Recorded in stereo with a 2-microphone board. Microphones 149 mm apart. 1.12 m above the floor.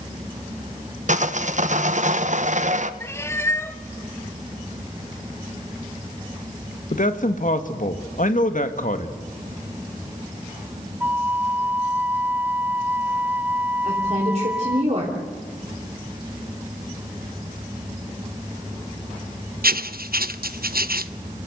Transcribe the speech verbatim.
But that's impossible. I know that, Cotty. I've planned a trip to New York.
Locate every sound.
1.1 s sawing: 55° right (ahead or behind), 1.0 m
3.0 s a cat meowing: 15° left (ahead or behind), 1.2 m
6.9 s a man speaking: 60° left (ahead or behind), 1.8 m
11.0 s a flute: 15° right (ahead or behind), 0.8 m
13.8 s a woman speaking: 45° right (ahead or behind), 4 m
19.6 s writing: 90° right, 0.8 m